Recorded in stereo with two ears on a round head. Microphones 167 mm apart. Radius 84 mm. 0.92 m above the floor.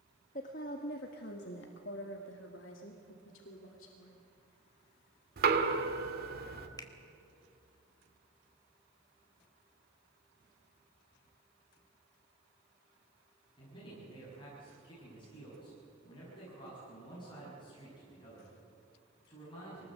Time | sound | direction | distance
0.3 | a woman speaking | 40° left (ahead or behind) | 1.5 m
5.4 | knocking | 55° right (ahead or behind) | 1.9 m
6.8 | a finger snap | 20° left (ahead or behind) | 1.7 m
13.6 | a man speaking | 25° left (ahead or behind) | 8.5 m